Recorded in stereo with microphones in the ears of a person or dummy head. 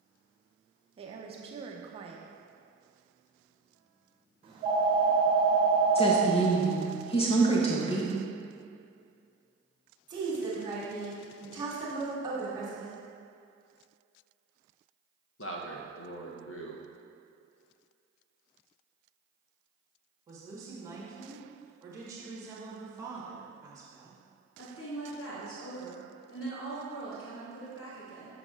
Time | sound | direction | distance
1.0 | a woman speaking | 35° right (ahead or behind) | 0.7 m
4.4 | a phone ringing | 30° right (ahead or behind) | 1.3 m
6.0 | a woman speaking | 35° left (ahead or behind) | 0.8 m
10.1 | a woman speaking | 25° right (ahead or behind) | 1.9 m
15.4 | a man speaking | 70° left (ahead or behind) | 0.8 m
20.3 | a woman speaking | 20° right (ahead or behind) | 1.4 m
24.6 | a woman speaking | 65° left (ahead or behind) | 1.2 m